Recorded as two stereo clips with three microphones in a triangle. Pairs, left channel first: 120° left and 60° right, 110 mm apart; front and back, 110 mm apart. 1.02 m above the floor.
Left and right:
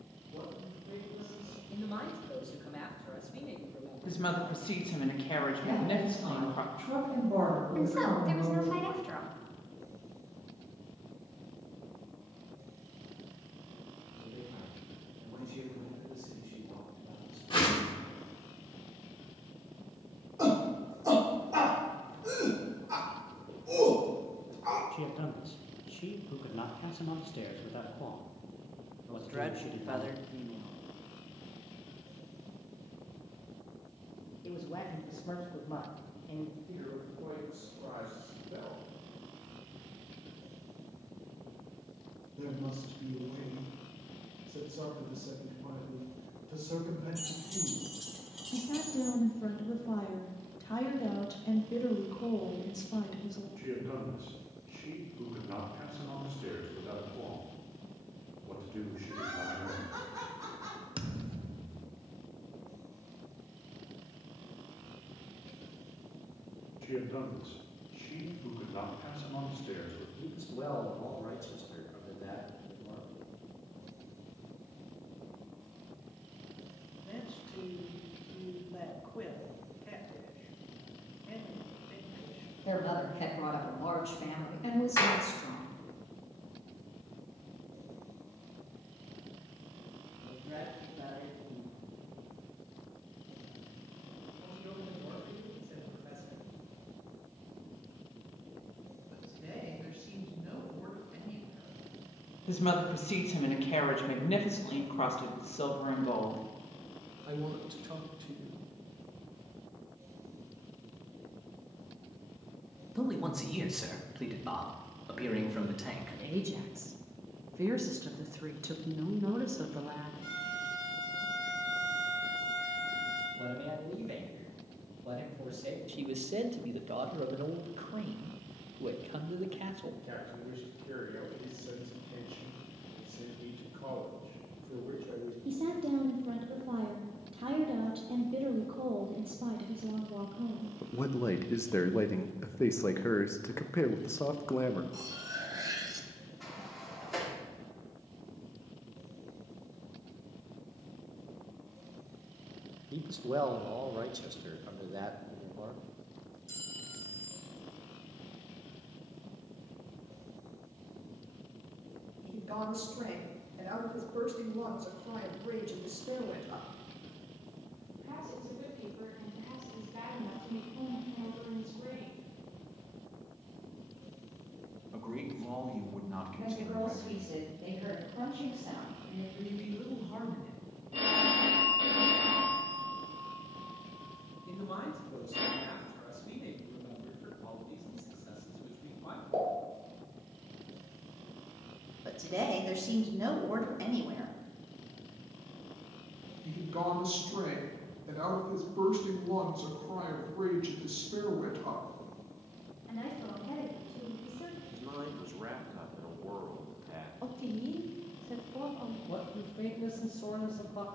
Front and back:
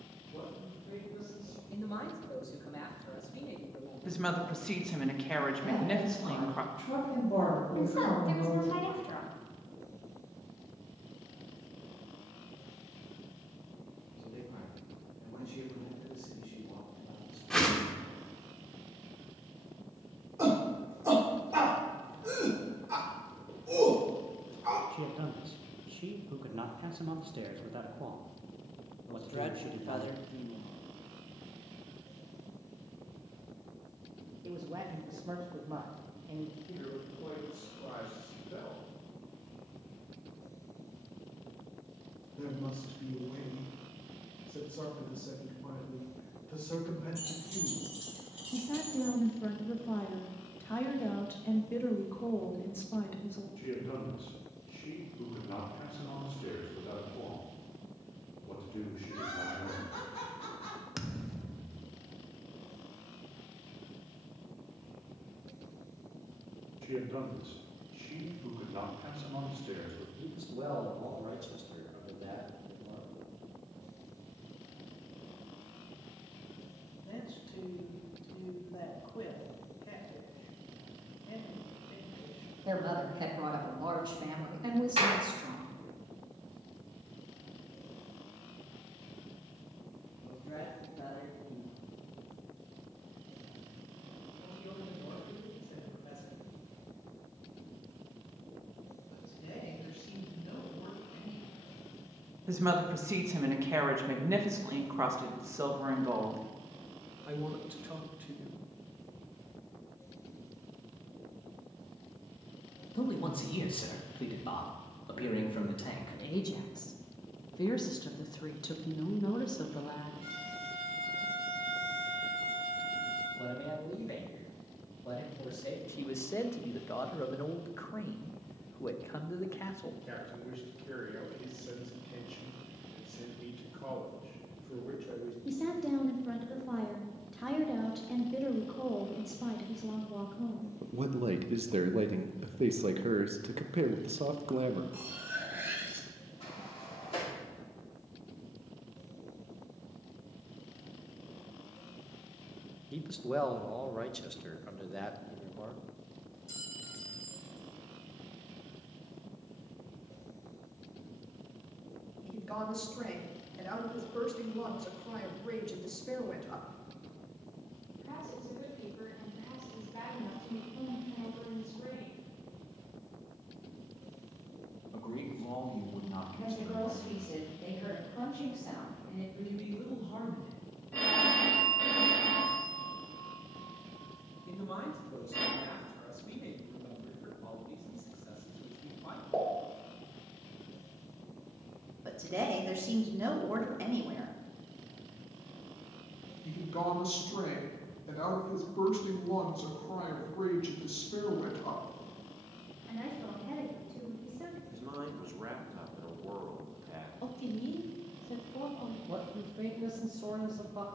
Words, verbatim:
In the minds of those who come after us, we may be remembered. His mother precedes him in a carriage, magnificently encrushed. And so, there was no fight after all. So they parted, and when she arrived at the city, she walked about the streets. She had done this. She who could not pass him on the stairs without a qualm. What dread she did father anymore. It was wet and besmirched with mud, and Peter was quite surprised as he fell. There must be a way, said Sarpedus second quietly, to circumvent the queue. He sat down in front of the fire, tired out and bitterly cold in spite of his old. She had done this. She who could not pass him on the stairs without a qualm. What to do she did not know. She had done this. She who could not pass him on the stairs with. He was well of all right, sister, other that it was. That's to to that quill, catfish, and fish. Their mother had brought up a large family and was not strong. Was that father anymore? Won't he open the door for you? Said the professor. But today there seemed no work anywhere. His mother precedes him in a carriage magnificently encrusted with silver and gold. I want to talk to you. Only once a year, sir, pleaded Bob, appearing from the tank. Ajax, fiercest of the three, took no notice of the lad. When a man leave anger, let him forsake. She was said to be the daughter of an old crane who had come to the castle. The captain wished to carry out his son's intention and sent me to college, for which I was. He sat down in front of the fire, tired out and bitterly cold in spite of his long walk home. But what light is there lighting a face like hers to compare with the soft glamour? Keepest well in all Rochester under that in your heart. He had gone astray, and out of his bursting lungs a cry of rage and despair went up. Perhaps it was a good paper, and perhaps it was bad enough to make home hamper in his grave. A great volume would not contain. As the girls feasted, they heard a crunching sound, and it breathed little harm in it. In the minds of those who come after us, we may be remembered for qualities and successes which we quite. But today there seemed no order anywhere. He had gone astray, and out of his bursting lungs a cry of rage and despair went up. A nice fellow ahead of him, too. He said his mind was wrapped up in a whirl of the past. Optimie, cette fois, what through faintness and soreness of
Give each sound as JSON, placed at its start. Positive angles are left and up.
{"t": 0.3, "sound": "a man speaking", "azimuth_deg": -45, "distance_m": 3.5}
{"t": 1.7, "sound": "a man speaking", "azimuth_deg": 45, "distance_m": 1.0}
{"t": 4.0, "sound": "a woman speaking", "azimuth_deg": 85, "distance_m": 1.0}
{"t": 5.6, "sound": "a woman speaking", "azimuth_deg": -20, "distance_m": 2.0}
{"t": 7.8, "sound": "a woman speaking", "azimuth_deg": 35, "distance_m": 1.3}
{"t": 14.2, "sound": "a man speaking", "azimuth_deg": -20, "distance_m": 3.5}
{"t": 17.5, "sound": "a whoosh", "azimuth_deg": 85, "distance_m": 1.1}
{"t": 20.4, "sound": "a shout", "azimuth_deg": -115, "distance_m": 3.5}
{"t": 24.9, "sound": "a man speaking", "azimuth_deg": 145, "distance_m": 0.6}
{"t": 29.1, "sound": "a man speaking", "azimuth_deg": 15, "distance_m": 0.7}
{"t": 34.4, "sound": "a man speaking", "azimuth_deg": 145, "distance_m": 0.8}
{"t": 36.7, "sound": "a man speaking", "azimuth_deg": -50, "distance_m": 3.5}
{"t": 42.4, "sound": "a man speaking", "azimuth_deg": -75, "distance_m": 3.5}
{"t": 47.1, "sound": "keys jangling", "azimuth_deg": 30, "distance_m": 2.0}
{"t": 48.5, "sound": "a woman speaking", "azimuth_deg": 70, "distance_m": 1.1}
{"t": 53.6, "sound": "a man speaking", "azimuth_deg": -5, "distance_m": 1.3}
{"t": 59.1, "sound": "laughter", "azimuth_deg": -5, "distance_m": 3.5}
{"t": 61.0, "sound": "a thud", "azimuth_deg": -95, "distance_m": 0.6}
{"t": 66.8, "sound": "a man speaking", "azimuth_deg": 150, "distance_m": 2.0}
{"t": 70.2, "sound": "a man speaking", "azimuth_deg": 180, "distance_m": 2.5}
{"t": 77.0, "sound": "a man speaking", "azimuth_deg": 45, "distance_m": 1.6}
{"t": 82.7, "sound": "a woman speaking", "azimuth_deg": 135, "distance_m": 1.4}
{"t": 85.0, "sound": "a clap", "azimuth_deg": -175, "distance_m": 3.5}
{"t": 90.2, "sound": "a man speaking", "azimuth_deg": -40, "distance_m": 2.0}
{"t": 94.4, "sound": "a man speaking", "azimuth_deg": -5, "distance_m": 3.5}
{"t": 99.1, "sound": "a woman speaking", "azimuth_deg": 10, "distance_m": 3.0}
{"t": 102.5, "sound": "a woman speaking", "azimuth_deg": 115, "distance_m": 1.0}
{"t": 107.3, "sound": "a woman speaking", "azimuth_deg": -110, "distance_m": 1.1}
{"t": 113.0, "sound": "a man speaking", "azimuth_deg": 25, "distance_m": 1.1}
{"t": 116.1, "sound": "a woman speaking", "azimuth_deg": -10, "distance_m": 0.8}
{"t": 120.2, "sound": "a violin", "azimuth_deg": -25, "distance_m": 3.5}
{"t": 123.4, "sound": "a man speaking", "azimuth_deg": -55, "distance_m": 1.7}
{"t": 125.9, "sound": "a man speaking", "azimuth_deg": -65, "distance_m": 0.6}
{"t": 130.0, "sound": "a man speaking", "azimuth_deg": -85, "distance_m": 3.5}
{"t": 135.4, "sound": "a woman speaking", "azimuth_deg": -90, "distance_m": 0.6}
{"t": 140.8, "sound": "a man speaking", "azimuth_deg": -175, "distance_m": 0.6}
{"t": 144.9, "sound": "cutlery clinking", "azimuth_deg": -115, "distance_m": 0.6}
{"t": 146.4, "sound": "a sliding door", "azimuth_deg": 30, "distance_m": 2.5}
{"t": 152.9, "sound": "a man speaking", "azimuth_deg": -85, "distance_m": 0.6}
{"t": 156.5, "sound": "a clink", "azimuth_deg": 60, "distance_m": 2.5}
{"t": 162.2, "sound": "a woman speaking", "azimuth_deg": -85, "distance_m": 1.6}
{"t": 168.0, "sound": "a woman speaking", "azimuth_deg": -55, "distance_m": 3.5}
{"t": 174.9, "sound": "a man speaking", "azimuth_deg": 20, "distance_m": 1.1}
{"t": 176.4, "sound": "a woman speaking", "azimuth_deg": -60, "distance_m": 3.0}
{"t": 179.3, "sound": "a woman speaking", "azimuth_deg": 35, "distance_m": 3.0}
{"t": 180.9, "sound": "a phone ringing", "azimuth_deg": -75, "distance_m": 3.0}
{"t": 184.5, "sound": "a man speaking", "azimuth_deg": 60, "distance_m": 2.0}
{"t": 189.3, "sound": "a pop", "azimuth_deg": -80, "distance_m": 2.0}
{"t": 192.1, "sound": "a woman speaking", "azimuth_deg": -120, "distance_m": 1.4}
{"t": 196.4, "sound": "a woman speaking", "azimuth_deg": -30, "distance_m": 1.7}
{"t": 202.9, "sound": "a woman speaking", "azimuth_deg": 100, "distance_m": 2.5}
{"t": 204.7, "sound": "a man speaking", "azimuth_deg": -120, "distance_m": 1.0}
{"t": 207.2, "sound": "a woman speaking", "azimuth_deg": 5, "distance_m": 1.1}
{"t": 209.1, "sound": "a man speaking", "azimuth_deg": 135, "distance_m": 0.8}